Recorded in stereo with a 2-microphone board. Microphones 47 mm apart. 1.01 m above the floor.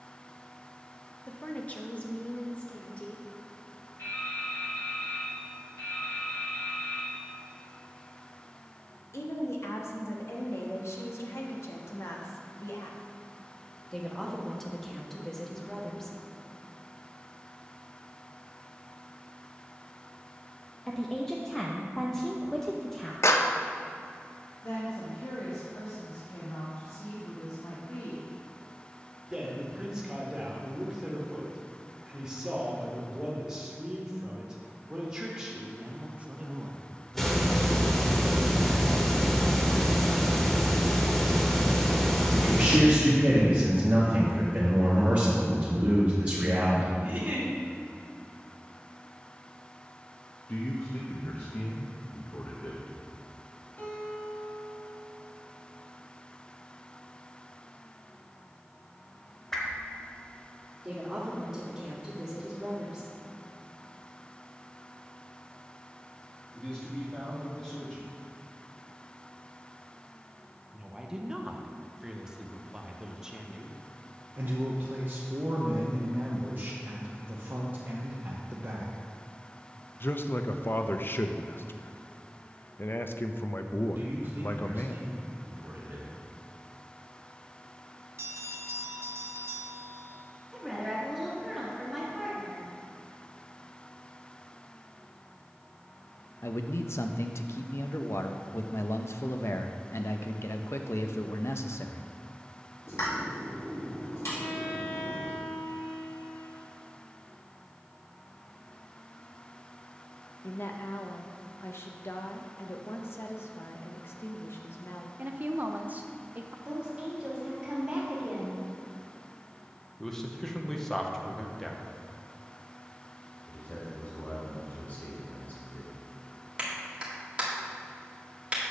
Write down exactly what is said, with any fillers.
The furniture was mean and scanty. Even in the absence of any native, she used her handkerchief to mask the act. David often went to the camp to visit his brothers. At the age of ten, Fantine quitted the town. Then some curious persons came out to see who this might be. Then the prince got down and looked at her foot, and he saw by the blood that streamed from it what a trick she had done for Emily. From sheer stupidity, since nothing could have been more merciful than to lose this reality. Do you sleep in your skin? Retorted David. David often went to the camp to visit his brothers. It is to be found with the searching. No, I did not, fearlessly replied little Channing. And you will place four men in ambush at the front and at the back. Just like a father should, master. And ask him for my boy, like a man. I'd rather have a little girl for my partner. I would need something to keep me underwater with my lungs full of air, and I could get out quickly if it were necessary. In that hour, I should die and at once satisfy and extinguish his malice. In a few moments, those angels have come back again. It was sufficiently soft to prevent death. The detective was glad enough to escape the next day.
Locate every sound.
1.3 s a woman speaking: 35° left (ahead or behind), 0.7 m; by 3.2 s 30° left (ahead or behind), 1.9 m
4.0 s dripping: 70° left (ahead or behind), 2.5 m
9.1 s a woman speaking: 70° left (ahead or behind), 1.2 m
13.9 s a woman speaking: 5° left (ahead or behind), 1.3 m
20.9 s a woman speaking: 10° left (ahead or behind), 0.7 m
23.2 s a clap: 70° left (ahead or behind), 0.6 m
24.6 s a woman speaking: 70° left (ahead or behind), 1.4 m
29.3 s a man speaking: 15° right (ahead or behind), 1.4 m
35.8 s a man speaking: 25° right (ahead or behind), 1.0 m
37.1 s a hiss: 5° left (ahead or behind), 1.2 m
42.4 s a man speaking: 35° right (ahead or behind), 1.7 m
47.0 s a giggle: 45° right (ahead or behind), 2.5 m
50.5 s a man speaking: 55° left (ahead or behind), 0.8 m
53.8 s a guitar: 45° left (ahead or behind), 1.1 m
59.5 s a whoosh: 15° left (ahead or behind), 1.4 m
60.8 s a woman speaking: 20° right (ahead or behind), 2 m
66.5 s a man speaking: 10° left (ahead or behind), 1.8 m
70.7 s a woman speaking: 15° right (ahead or behind), 0.8 m
74.4 s a man speaking: 45° right (ahead or behind), 0.8 m
80.0 s a man speaking: 50° left (ahead or behind), 0.5 m
84.0 s a man speaking: 55° right (ahead or behind), 1.9 m
88.2 s a bell: 65° right (ahead or behind), 0.8 m
90.5 s a woman speaking: centre (ahead or behind), 1.2 m
96.4 s a man speaking: 65° left (ahead or behind), 0.6 m
102.9 s a pop: 70° left (ahead or behind), 1.9 m
104.3 s a violin: 70° left (ahead or behind), 1.0 m
110.4 s a woman speaking: 60° left (ahead or behind), 0.8 m
115.2 s a woman speaking: 35° right (ahead or behind), 0.6 m
116.7 s a woman speaking: 20° right (ahead or behind), 2.5 m
120.0 s a man speaking: 10° left (ahead or behind), 0.8 m
123.5 s a man speaking: 35° left (ahead or behind), 2 m
126.6 s a clap: 25° right (ahead or behind), 2 m